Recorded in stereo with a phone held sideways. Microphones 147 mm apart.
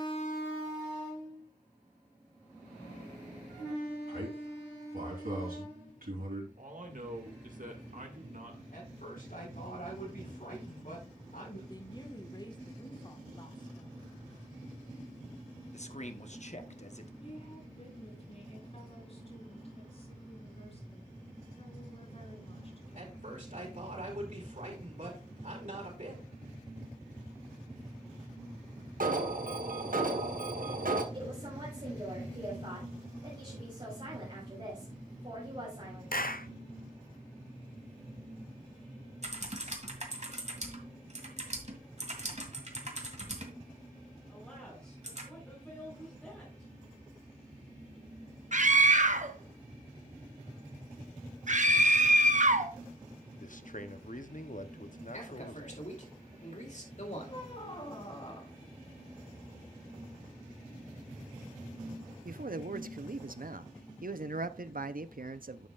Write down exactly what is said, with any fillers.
Height, five thousand two hundred. All I know is that I do not... At first I thought I would be frightened, but I'm... They nearly raised the roof off last time. The scream was checked as it... You have been with me, a fellow student at City University. So we were very much together. At first I thought I would be frightened, but I'm not a bit. It was somewhat singular, he had thought, that he should be so silent after this, for he was silent. Alas, what avail was that? This train of reasoning led to its natural... Africa furnished the wheat, and Greece the wine. Oh. Before the words could leave his mouth, he was interrupted by the appearance of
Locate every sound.
4.1 s a man speaking: 85° right, 3.5 m
6.6 s a man speaking: 65° right (ahead or behind), 1.9 m
8.7 s a man speaking: 70° left (ahead or behind), 5 m
11.7 s a woman speaking: 30° left (ahead or behind), 1.5 m
15.7 s a man speaking: 55° left (ahead or behind), 1.0 m
17.2 s a woman speaking: 45° left (ahead or behind), 7 m
22.9 s a man speaking: 60° right (ahead or behind), 4 m
29.0 s an alarm: 70° right (ahead or behind), 1.2 m
31.1 s a woman speaking: 35° right (ahead or behind), 4 m
36.1 s a clap: 80° left, 0.5 m
39.2 s typing on a keyboard: 50° right (ahead or behind), 1.9 m
44.3 s a woman speaking: 10° left (ahead or behind), 4 m
48.5 s a scream: 55° right (ahead or behind), 1.0 m
53.4 s a man speaking: 65° left (ahead or behind), 0.7 m
55.1 s a man speaking: 55° left (ahead or behind), 3 m
57.3 s a squeak: 35° left (ahead or behind), 1.4 m
62.2 s a man speaking: 75° right (ahead or behind), 0.6 m